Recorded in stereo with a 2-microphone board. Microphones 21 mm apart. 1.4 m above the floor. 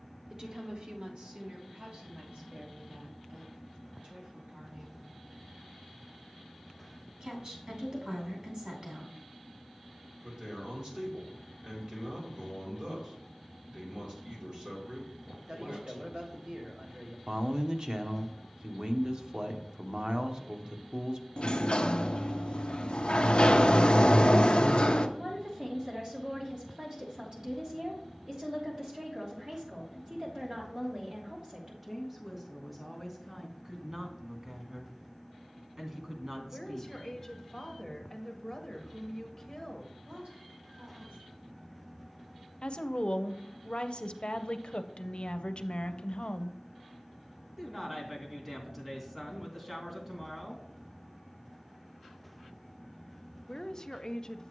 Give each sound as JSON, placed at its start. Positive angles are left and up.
{"t": 0.3, "sound": "a woman speaking", "side_deg": -30, "distance_m": 0.8}
{"t": 7.2, "sound": "a woman speaking", "side_deg": -45, "distance_m": 3.0}
{"t": 10.2, "sound": "a man speaking", "side_deg": -45, "distance_m": 3.5}
{"t": 15.5, "sound": "a man speaking", "side_deg": -65, "distance_m": 1.6}
{"t": 17.3, "sound": "a man speaking", "side_deg": -45, "distance_m": 1.0}
{"t": 21.4, "sound": "a sliding door", "side_deg": 55, "distance_m": 0.7}
{"t": 25.2, "sound": "a woman speaking", "side_deg": -40, "distance_m": 3.0}
{"t": 31.8, "sound": "a woman speaking", "side_deg": -15, "distance_m": 2.5}
{"t": 33.6, "sound": "a woman speaking", "side_deg": -30, "distance_m": 1.5}
{"t": 36.5, "sound": "a woman speaking", "side_deg": 15, "distance_m": 1.4}
{"t": 40.0, "sound": "a woman speaking", "side_deg": -70, "distance_m": 5.0}
{"t": 42.6, "sound": "a woman speaking", "side_deg": 55, "distance_m": 0.6}
{"t": 47.6, "sound": "a man speaking", "side_deg": -10, "distance_m": 2.5}
{"t": 53.5, "sound": "a woman speaking", "side_deg": 35, "distance_m": 0.5}